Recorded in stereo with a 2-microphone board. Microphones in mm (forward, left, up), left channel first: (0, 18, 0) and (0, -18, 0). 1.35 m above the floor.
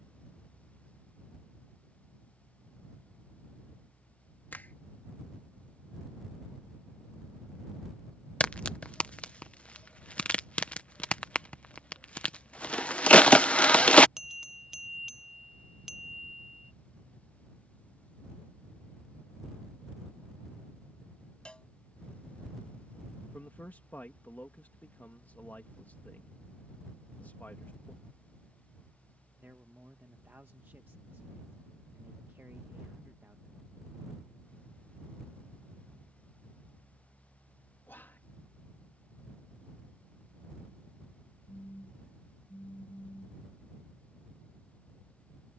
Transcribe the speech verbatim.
From the first bite, the locust becomes a lifeless thing. The spiders pull. There were more than a thousand ships in this fleet, and they could carry a hundred thousand. Why?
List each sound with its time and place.
4.5 s a finger snap: 55° left (ahead or behind)
8.4 s a crack: 35° left (ahead or behind)
14.2 s a bell: 10° right (ahead or behind)
21.4 s a cowbell: 30° left (ahead or behind)
23.3 s a man speaking: 55° left (ahead or behind)
29.4 s a man speaking: 70° right (ahead or behind)
37.9 s whispering: 70° left (ahead or behind)
41.5 s a phone buzzing: 85° left